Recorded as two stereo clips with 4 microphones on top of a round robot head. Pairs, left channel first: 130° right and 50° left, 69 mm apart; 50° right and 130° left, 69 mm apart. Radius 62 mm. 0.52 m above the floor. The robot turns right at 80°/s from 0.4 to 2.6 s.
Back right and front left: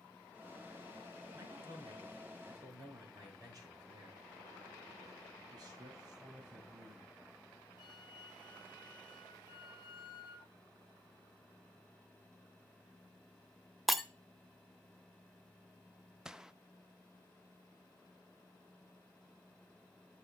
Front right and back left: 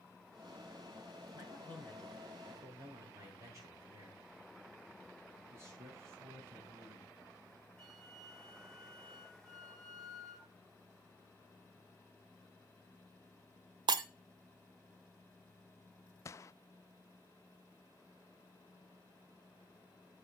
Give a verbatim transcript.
But Tony, although known by eventual career, is worth following movie.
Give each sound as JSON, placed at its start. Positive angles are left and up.
{"t": 1.3, "sound": "a man speaking", "azimuth_deg": -15, "distance_m": 6.5}
{"t": 5.5, "sound": "a man speaking", "azimuth_deg": 80, "distance_m": 3.0}
{"t": 7.8, "sound": "a flute", "azimuth_deg": -135, "distance_m": 1.0}
{"t": 13.9, "sound": "breaking glass", "azimuth_deg": 140, "distance_m": 0.8}
{"t": 16.2, "sound": "a gunshot", "azimuth_deg": -30, "distance_m": 0.5}